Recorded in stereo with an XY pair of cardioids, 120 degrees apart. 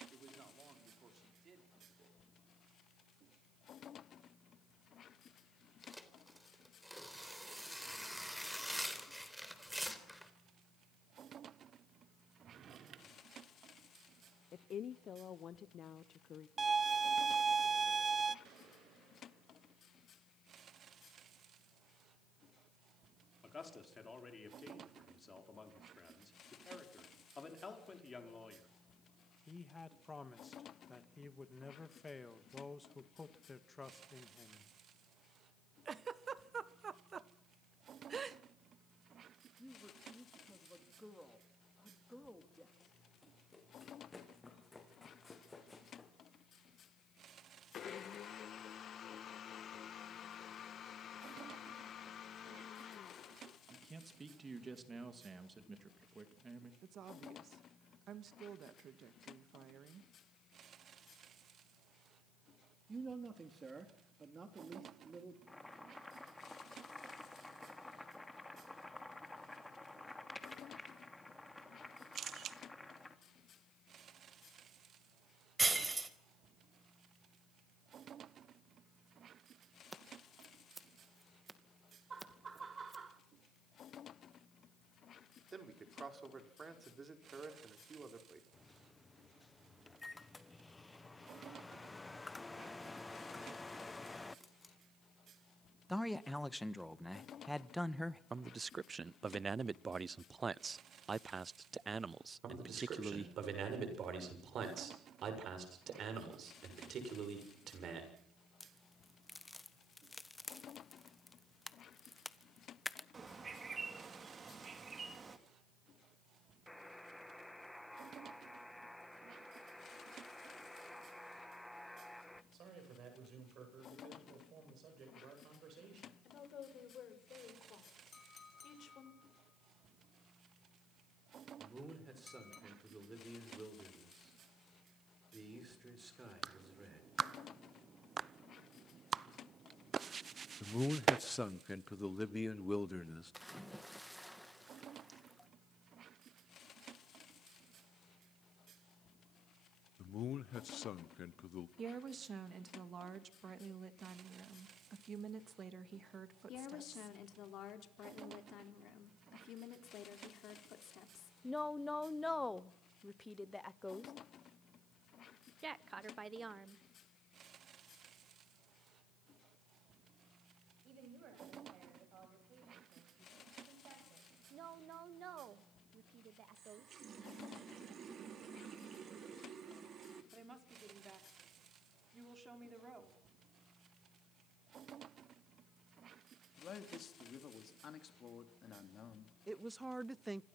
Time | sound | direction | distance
0.1 | a man speaking | 40° right | 5.5 m
5.8 | tearing paper | straight ahead | 3.5 m
12.4 | a drawer | 55° right | 2.5 m
14.5 | a woman speaking | 50° left | 0.8 m
16.6 | a violin | 25° right | 0.9 m
18.4 | a gunshot | 60° right | 9 m
23.4 | a man speaking | 25° left | 5 m
29.5 | a man speaking | 20° left | 2 m
35.9 | a giggle | 35° right | 1.2 m
39.6 | a woman speaking | straight ahead | 3 m
42.8 | running footsteps | 20° left | 6 m
47.7 | a blender | 50° left | 1.3 m
53.7 | a man speaking | 25° right | 2.5 m
56.8 | a woman speaking | 60° right | 1.9 m
62.9 | a man speaking | 30° right | 3 m
65.5 | boiling | 10° left | 3 m
72.2 | a camera shutter | 55° right | 1.8 m
75.6 | breaking glass | 20° right | 3.5 m
79.9 | scissors | 15° right | 2.5 m
82.1 | laughter | 30° right | 3.5 m
85.5 | a man speaking | 30° right | 4 m
88.5 | a microwave | 15° left | 0.9 m
94.4 | a camera shutter | 15° left | 6.5 m
95.9 | a man speaking | 5° left | 1.3 m
98.3 | a man speaking | 25° right | 0.5 m
102.4 | a man speaking | 55° right | 7 m
108.6 | a crack | 10° left | 1.3 m
113.1 | a bird | 30° right | 3 m
116.7 | a buzzer | 5° left | 1.5 m
122.5 | a man speaking | 55° right | 9.5 m
126.2 | a woman speaking | 55° left | 6 m
128.1 | a clink | 30° left | 5.5 m
131.6 | a man speaking | 20° right | 7 m
136.4 | a clap | 35° right | 0.7 m
140.6 | a man speaking | 5° left | 1.0 m
143.3 | a splash | straight ahead | 2 m
150.0 | a man speaking | 60° left | 0.9 m
151.8 | a woman speaking | 40° right | 2.5 m
156.5 | a woman speaking | 65° left | 4 m
161.4 | a woman speaking | 15° left | 0.9 m
165.6 | a woman speaking | 25° right | 1.2 m
170.8 | a woman speaking | 60° right | 8.5 m
174.5 | a woman speaking | 60° right | 1.8 m
176.6 | a running tap | 50° right | 2.5 m
180.3 | a woman speaking | 25° right | 5 m
186.6 | a man speaking | 45° left | 3 m
189.5 | a woman speaking | 10° right | 0.5 m